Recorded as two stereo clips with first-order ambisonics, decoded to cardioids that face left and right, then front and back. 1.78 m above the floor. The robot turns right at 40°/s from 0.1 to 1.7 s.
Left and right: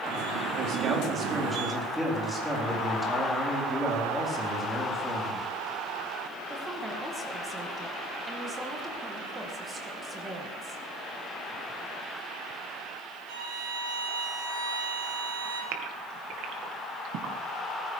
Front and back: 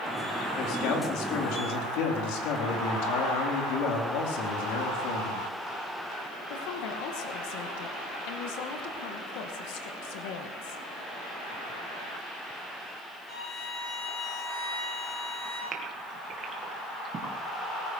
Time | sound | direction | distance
0.6 | a man speaking | 45° right | 4 m
6.5 | a woman speaking | 10° right | 2 m
13.3 | a violin | 55° right | 5.5 m
15.7 | a gasp | 115° right | 2 m